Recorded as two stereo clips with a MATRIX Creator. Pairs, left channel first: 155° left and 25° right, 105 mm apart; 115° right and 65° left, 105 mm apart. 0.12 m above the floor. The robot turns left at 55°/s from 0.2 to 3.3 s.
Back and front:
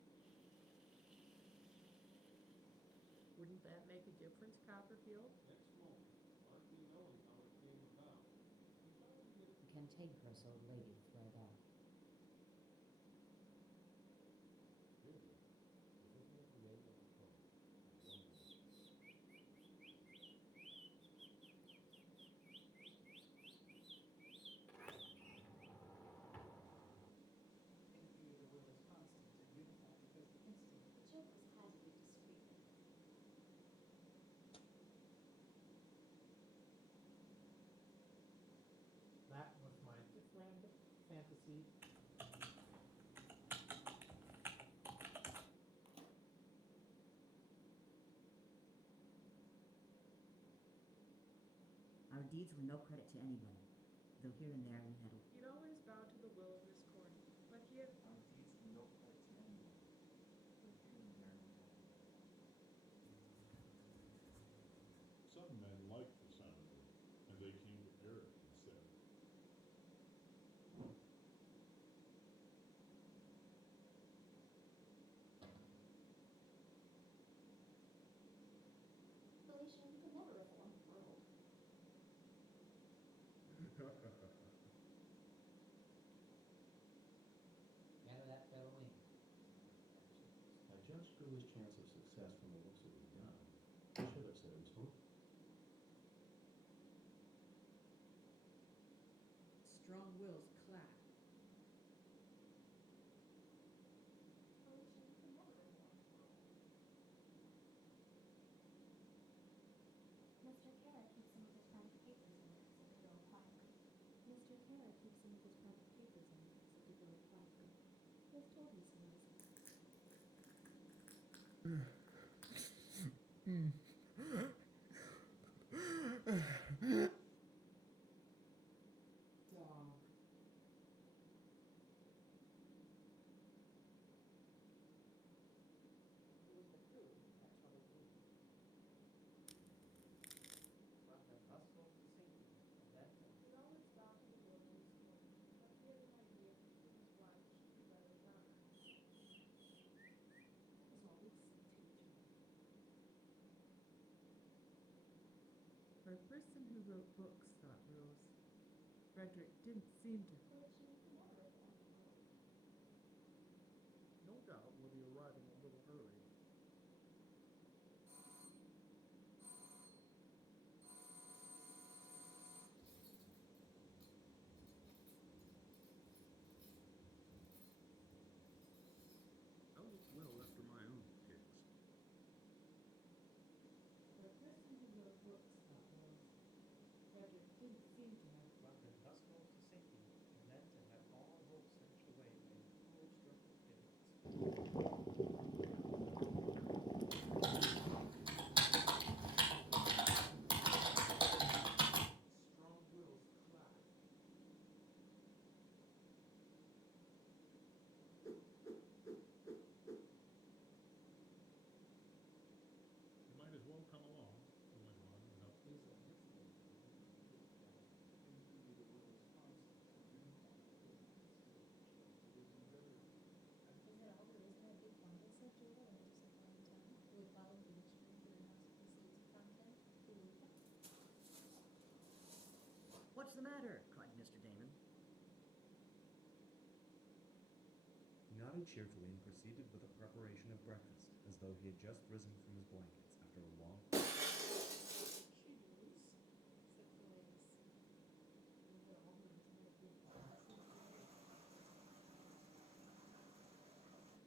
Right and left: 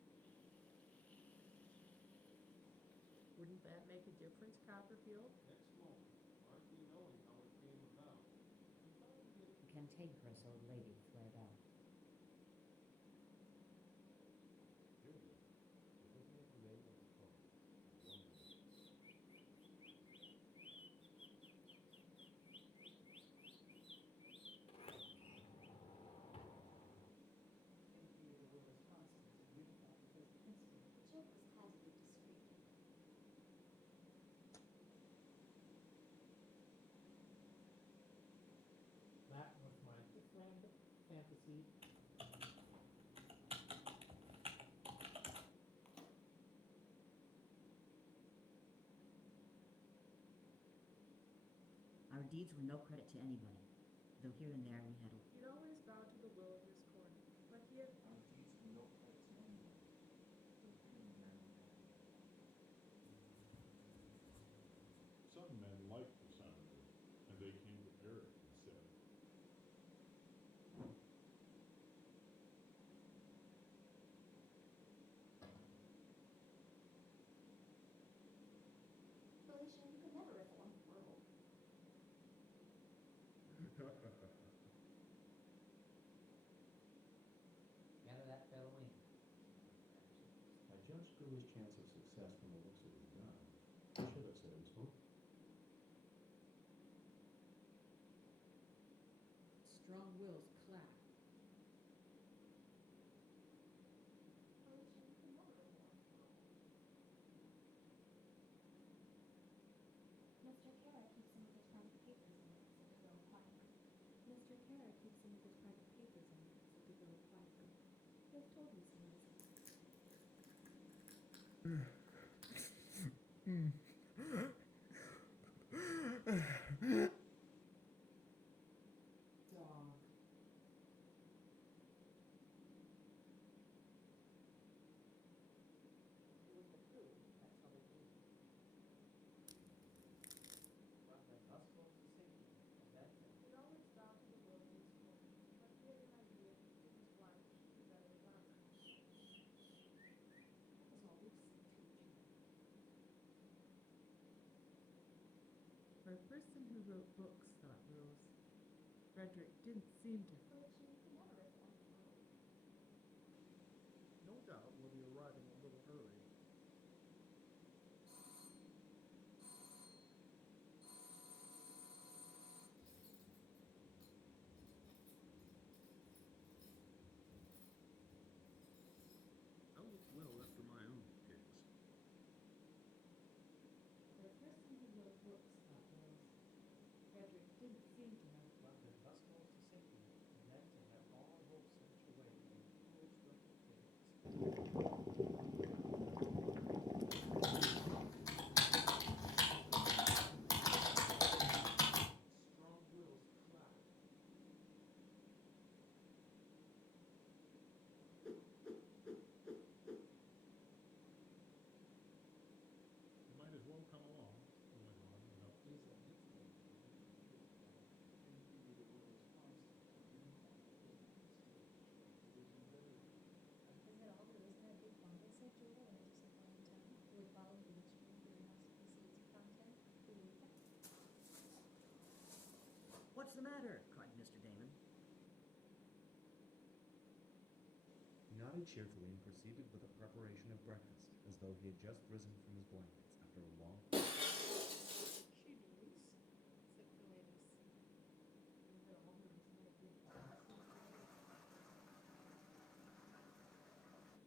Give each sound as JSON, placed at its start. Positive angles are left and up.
{"t": 3.4, "sound": "a woman speaking", "azimuth_deg": 25, "distance_m": 1.3}
{"t": 5.4, "sound": "a man speaking", "azimuth_deg": -25, "distance_m": 5.0}
{"t": 9.6, "sound": "a woman speaking", "azimuth_deg": 5, "distance_m": 2.0}
{"t": 15.0, "sound": "a man speaking", "azimuth_deg": -30, "distance_m": 2.5}
{"t": 18.0, "sound": "a bird", "azimuth_deg": -115, "distance_m": 1.6}
{"t": 24.7, "sound": "a sliding door", "azimuth_deg": -125, "distance_m": 3.5}
{"t": 27.9, "sound": "a man speaking", "azimuth_deg": 60, "distance_m": 7.5}
{"t": 30.9, "sound": "a woman speaking", "azimuth_deg": 25, "distance_m": 5.0}
{"t": 34.5, "sound": "tearing paper", "azimuth_deg": -175, "distance_m": 0.8}
{"t": 39.3, "sound": "a man speaking", "azimuth_deg": -105, "distance_m": 3.0}
{"t": 41.8, "sound": "typing on a keyboard", "azimuth_deg": 45, "distance_m": 1.6}
{"t": 45.9, "sound": "a microwave", "azimuth_deg": -30, "distance_m": 1.9}
{"t": 52.1, "sound": "a man speaking", "azimuth_deg": 140, "distance_m": 1.1}
{"t": 55.3, "sound": "a woman speaking", "azimuth_deg": 50, "distance_m": 1.5}
{"t": 58.0, "sound": "a man speaking", "azimuth_deg": 90, "distance_m": 6.5}
{"t": 63.0, "sound": "writing", "azimuth_deg": -80, "distance_m": 4.5}
{"t": 65.3, "sound": "a man speaking", "azimuth_deg": 140, "distance_m": 3.0}
{"t": 70.7, "sound": "a whoosh", "azimuth_deg": -5, "distance_m": 2.5}
{"t": 75.4, "sound": "a cupboard door", "azimuth_deg": -50, "distance_m": 2.5}
{"t": 79.5, "sound": "a woman speaking", "azimuth_deg": 10, "distance_m": 5.0}
{"t": 83.5, "sound": "laughter", "azimuth_deg": -170, "distance_m": 1.2}
{"t": 88.0, "sound": "a man speaking", "azimuth_deg": -10, "distance_m": 4.5}
{"t": 90.7, "sound": "a man speaking", "azimuth_deg": 20, "distance_m": 3.5}
{"t": 94.0, "sound": "a door slam", "azimuth_deg": -115, "distance_m": 1.3}
{"t": 99.7, "sound": "a woman speaking", "azimuth_deg": 100, "distance_m": 1.6}
{"t": 104.7, "sound": "a woman speaking", "azimuth_deg": 100, "distance_m": 7.0}
{"t": 110.4, "sound": "a woman speaking", "azimuth_deg": 35, "distance_m": 9.5}
{"t": 114.3, "sound": "a woman speaking", "azimuth_deg": -40, "distance_m": 1.6}
{"t": 119.4, "sound": "crushing", "azimuth_deg": 85, "distance_m": 3.5}
{"t": 121.7, "sound": "crying", "azimuth_deg": -60, "distance_m": 0.6}
{"t": 129.5, "sound": "a woman speaking", "azimuth_deg": 5, "distance_m": 3.5}
{"t": 136.5, "sound": "a man speaking", "azimuth_deg": 125, "distance_m": 4.0}
{"t": 139.5, "sound": "a crack", "azimuth_deg": 75, "distance_m": 0.6}
{"t": 141.1, "sound": "a man speaking", "azimuth_deg": 35, "distance_m": 7.5}
{"t": 143.4, "sound": "a woman speaking", "azimuth_deg": -10, "distance_m": 5.0}
{"t": 148.7, "sound": "a bird", "azimuth_deg": 35, "distance_m": 2.5}
{"t": 150.8, "sound": "a woman speaking", "azimuth_deg": 20, "distance_m": 7.5}
{"t": 156.1, "sound": "a woman speaking", "azimuth_deg": -160, "distance_m": 1.5}
{"t": 160.5, "sound": "a woman speaking", "azimuth_deg": -25, "distance_m": 5.0}
{"t": 164.2, "sound": "a man speaking", "azimuth_deg": 15, "distance_m": 1.2}
{"t": 168.1, "sound": "a doorbell", "azimuth_deg": 45, "distance_m": 6.5}
{"t": 172.8, "sound": "cutlery clinking", "azimuth_deg": 20, "distance_m": 8.5}
{"t": 179.8, "sound": "a man speaking", "azimuth_deg": 5, "distance_m": 1.1}
{"t": 184.2, "sound": "a woman speaking", "azimuth_deg": -15, "distance_m": 3.0}
{"t": 188.6, "sound": "a man speaking", "azimuth_deg": 75, "distance_m": 3.0}
{"t": 194.2, "sound": "boiling", "azimuth_deg": 115, "distance_m": 0.7}
{"t": 197.1, "sound": "typing on a keyboard", "azimuth_deg": -60, "distance_m": 3.0}
{"t": 202.3, "sound": "a woman speaking", "azimuth_deg": 40, "distance_m": 5.5}
{"t": 208.2, "sound": "a whoosh", "azimuth_deg": 175, "distance_m": 1.7}
{"t": 213.3, "sound": "a man speaking", "azimuth_deg": 100, "distance_m": 1.6}
{"t": 215.6, "sound": "a man speaking", "azimuth_deg": 70, "distance_m": 4.5}
{"t": 218.2, "sound": "a man speaking", "azimuth_deg": 45, "distance_m": 9.0}
{"t": 223.8, "sound": "a woman speaking", "azimuth_deg": 120, "distance_m": 3.0}
{"t": 230.6, "sound": "footsteps", "azimuth_deg": -50, "distance_m": 4.0}
{"t": 233.2, "sound": "a man speaking", "azimuth_deg": -75, "distance_m": 1.1}
{"t": 238.3, "sound": "a man speaking", "azimuth_deg": 105, "distance_m": 1.7}
{"t": 243.9, "sound": "breaking glass", "azimuth_deg": 35, "distance_m": 5.0}
{"t": 245.3, "sound": "a woman speaking", "azimuth_deg": -25, "distance_m": 3.0}
{"t": 248.7, "sound": "a woman speaking", "azimuth_deg": -40, "distance_m": 6.0}
{"t": 250.1, "sound": "a toilet flushing", "azimuth_deg": -25, "distance_m": 1.4}